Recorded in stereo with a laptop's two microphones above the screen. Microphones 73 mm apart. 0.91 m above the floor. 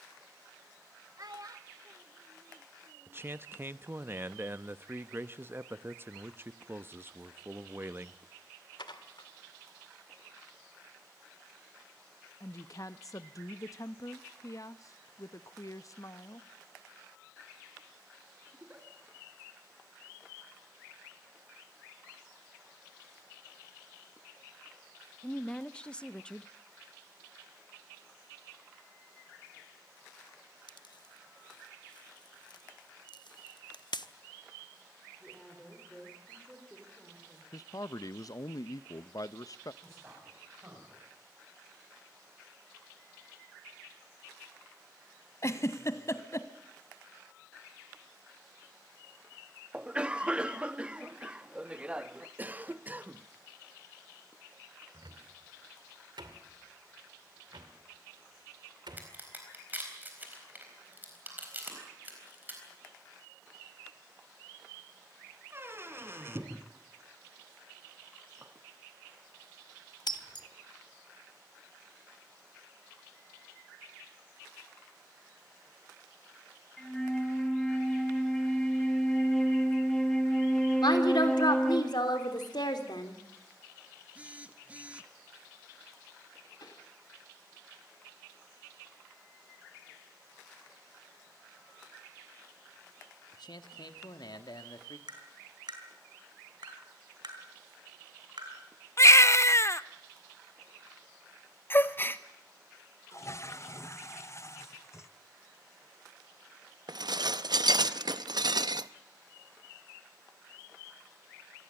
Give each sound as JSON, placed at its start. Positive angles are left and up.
{"t": 1.2, "sound": "a child speaking", "side_deg": -55, "distance_m": 1.3}
{"t": 3.1, "sound": "a man speaking", "side_deg": -30, "distance_m": 0.9}
{"t": 8.8, "sound": "dishes clattering", "side_deg": 85, "distance_m": 1.6}
{"t": 12.4, "sound": "a woman speaking", "side_deg": 50, "distance_m": 0.7}
{"t": 18.5, "sound": "a giggle", "side_deg": -25, "distance_m": 3.0}
{"t": 25.2, "sound": "a woman speaking", "side_deg": 15, "distance_m": 0.6}
{"t": 30.7, "sound": "a pop", "side_deg": 80, "distance_m": 0.9}
{"t": 35.2, "sound": "a woman speaking", "side_deg": 5, "distance_m": 2.5}
{"t": 37.5, "sound": "a man speaking", "side_deg": 55, "distance_m": 0.6}
{"t": 39.8, "sound": "a man speaking", "side_deg": -35, "distance_m": 6.0}
{"t": 45.4, "sound": "a giggle", "side_deg": 40, "distance_m": 1.0}
{"t": 49.7, "sound": "a cough", "side_deg": -15, "distance_m": 1.0}
{"t": 52.4, "sound": "a cough", "side_deg": -20, "distance_m": 0.6}
{"t": 54.9, "sound": "a cupboard door", "side_deg": -85, "distance_m": 2.5}
{"t": 59.0, "sound": "a crack", "side_deg": -25, "distance_m": 4.0}
{"t": 65.5, "sound": "a squeak", "side_deg": -35, "distance_m": 2.5}
{"t": 70.1, "sound": "breaking glass", "side_deg": 70, "distance_m": 1.3}
{"t": 76.8, "sound": "a flute", "side_deg": 5, "distance_m": 3.0}
{"t": 80.8, "sound": "a woman speaking", "side_deg": 75, "distance_m": 3.0}
{"t": 84.2, "sound": "a phone buzzing", "side_deg": -20, "distance_m": 0.9}
{"t": 86.6, "sound": "a pop", "side_deg": 65, "distance_m": 3.0}
{"t": 93.3, "sound": "a man speaking", "side_deg": 75, "distance_m": 1.4}
{"t": 95.1, "sound": "tapping", "side_deg": -85, "distance_m": 3.5}
{"t": 99.0, "sound": "a baby crying", "side_deg": 40, "distance_m": 0.7}
{"t": 101.7, "sound": "a gasp", "side_deg": 30, "distance_m": 0.9}
{"t": 103.1, "sound": "a toilet flushing", "side_deg": 40, "distance_m": 0.6}
{"t": 106.9, "sound": "dishes clattering", "side_deg": -70, "distance_m": 0.5}